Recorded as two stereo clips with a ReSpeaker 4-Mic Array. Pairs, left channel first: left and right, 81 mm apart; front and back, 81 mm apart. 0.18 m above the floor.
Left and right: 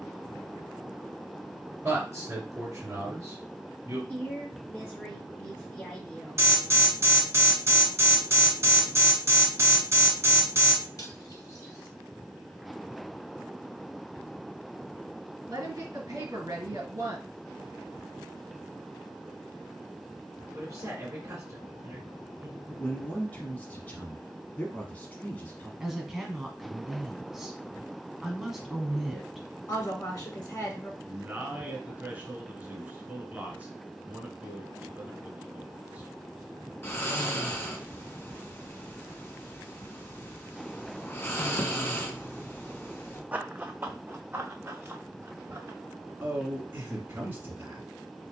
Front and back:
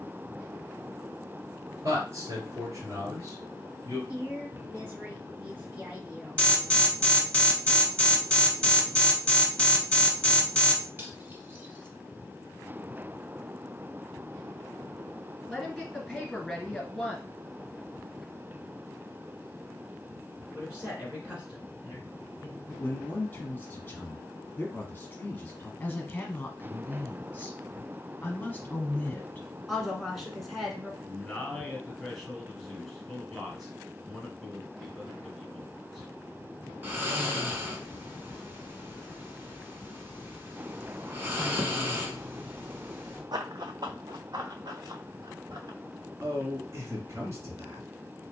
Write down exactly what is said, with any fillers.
But, said Fortunatus, you... Here, misery meets the ideal. Let him get the paper ready at one. Would have set every custom. When one turns to Chum, here are the strangest puppets. As I cannot convince, I must omit. Enjolras shook his head. Nigh at the threshold of Zeus, full of lots, one of gold, the other of gold. Oh, if it comes to that.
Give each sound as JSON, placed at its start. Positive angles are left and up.
{"t": 1.8, "sound": "a man speaking", "azimuth_deg": -145, "distance_m": 2.0}
{"t": 4.1, "sound": "a woman speaking", "azimuth_deg": 145, "distance_m": 1.8}
{"t": 6.4, "sound": "an alarm", "azimuth_deg": -70, "distance_m": 1.4}
{"t": 11.0, "sound": "cutlery clinking", "azimuth_deg": 120, "distance_m": 1.9}
{"t": 15.5, "sound": "a woman speaking", "azimuth_deg": -90, "distance_m": 2.0}
{"t": 20.5, "sound": "a man speaking", "azimuth_deg": -115, "distance_m": 2.0}
{"t": 22.7, "sound": "a man speaking", "azimuth_deg": 40, "distance_m": 1.8}
{"t": 25.8, "sound": "a woman speaking", "azimuth_deg": -10, "distance_m": 1.1}
{"t": 29.7, "sound": "a woman speaking", "azimuth_deg": 90, "distance_m": 1.6}
{"t": 31.0, "sound": "a man speaking", "azimuth_deg": -90, "distance_m": 1.4}
{"t": 36.8, "sound": "snoring", "azimuth_deg": 130, "distance_m": 1.1}
{"t": 43.3, "sound": "running footsteps", "azimuth_deg": -160, "distance_m": 0.5}
{"t": 46.2, "sound": "a man speaking", "azimuth_deg": -145, "distance_m": 1.5}